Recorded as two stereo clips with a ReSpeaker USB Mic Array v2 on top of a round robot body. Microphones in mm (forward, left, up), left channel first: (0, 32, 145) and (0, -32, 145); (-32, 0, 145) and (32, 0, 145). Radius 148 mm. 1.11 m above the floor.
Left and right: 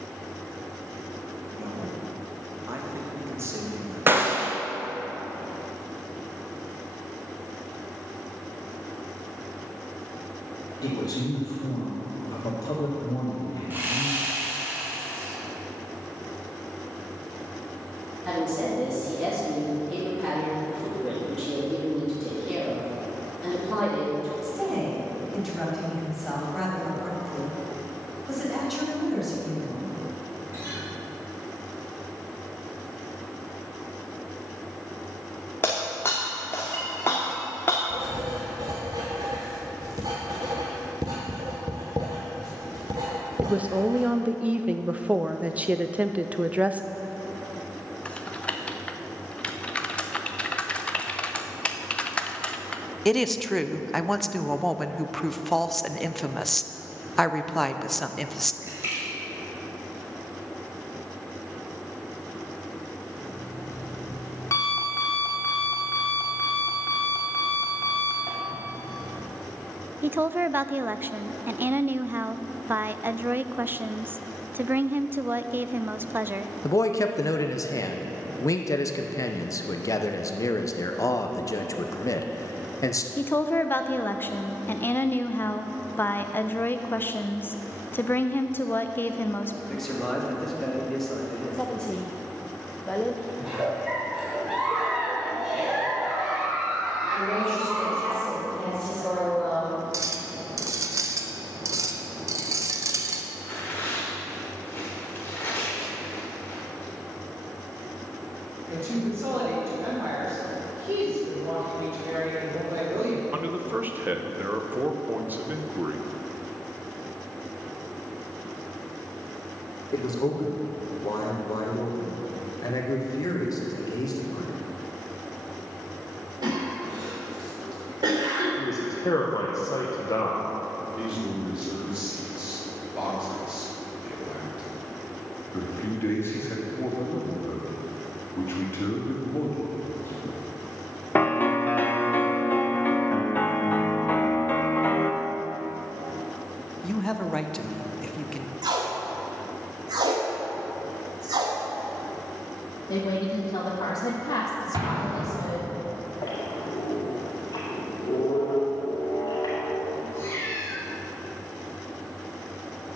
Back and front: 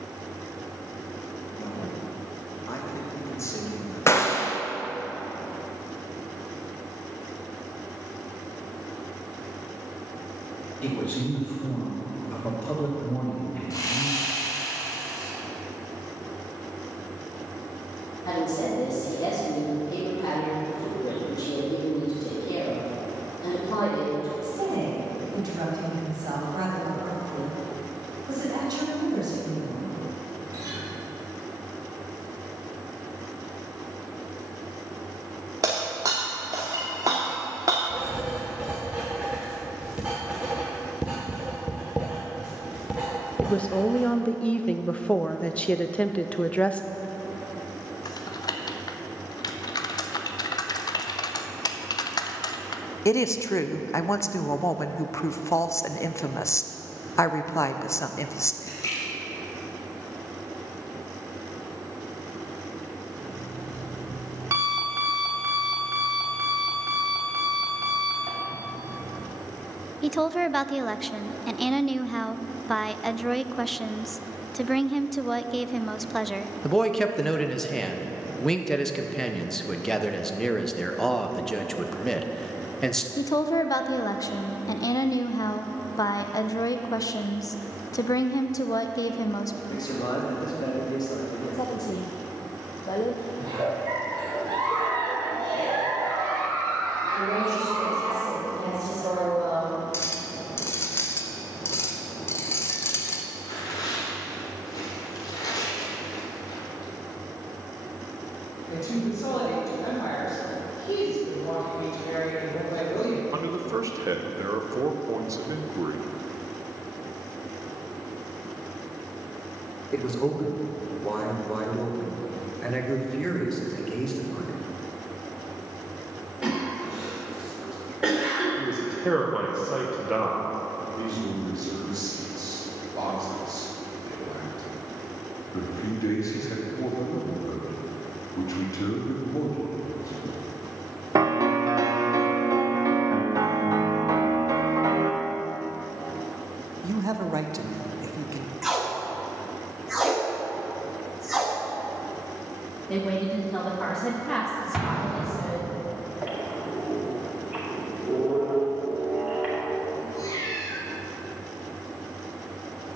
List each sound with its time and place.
1.5 s a man speaking: 135° right, 1.7 m
4.1 s a gunshot: 140° right, 1.4 m
10.8 s a man speaking: 105° left, 2.0 m
13.7 s sawing: 150° right, 1.8 m
18.2 s a woman speaking: 165° right, 3 m
24.4 s a woman speaking: straight ahead, 3.5 m
30.5 s a guitar: 35° right, 3.5 m
35.6 s breaking glass: 35° left, 0.7 m
37.9 s writing: 75° right, 0.8 m
43.4 s a woman speaking: 130° right, 0.6 m
48.0 s typing on a keyboard: 165° left, 0.5 m
53.0 s a woman speaking: 175° left, 0.7 m
58.6 s a splash: 140° right, 1.4 m
63.2 s an alarm clock: 45° left, 1.6 m
70.0 s a woman speaking: 95° right, 0.5 m
76.6 s a man speaking: 95° left, 0.8 m
83.2 s a woman speaking: 150° left, 0.6 m
89.7 s a man speaking: 175° left, 2.5 m
91.5 s a woman speaking: 170° left, 0.7 m
93.4 s a giggle: 5° right, 4 m
97.2 s a woman speaking: 5° left, 3 m
99.9 s a clink: 130° right, 0.8 m
103.4 s tearing paper: 155° left, 1.2 m
108.7 s a woman speaking: 140° right, 3.5 m
113.3 s a man speaking: 30° right, 1.1 m
119.9 s a man speaking: 100° left, 1.7 m
126.4 s a cough: 80° right, 3.5 m
128.6 s a man speaking: 75° left, 1.3 m
131.0 s a man speaking: 15° right, 4 m
135.5 s a man speaking: 145° left, 2.0 m
141.2 s a piano: 30° left, 0.7 m
146.8 s a man speaking: 10° left, 1.0 m
148.6 s tape being pulled: 85° right, 0.7 m
152.9 s a woman speaking: 100° left, 1.4 m
154.7 s an explosion: 85° right, 3.5 m
156.2 s a squeak: 70° left, 2 m
160.1 s a cat meowing: 150° left, 0.5 m